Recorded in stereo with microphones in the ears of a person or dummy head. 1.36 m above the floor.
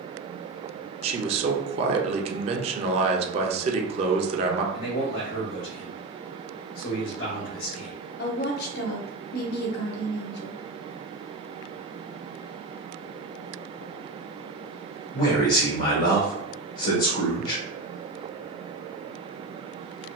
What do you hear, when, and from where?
1.0 s a man speaking: 35° right (ahead or behind), 0.6 m
4.7 s a man speaking: 80° left, 1.5 m
8.2 s a woman speaking: 65° left (ahead or behind), 0.8 m
15.1 s a man speaking: 65° left (ahead or behind), 0.9 m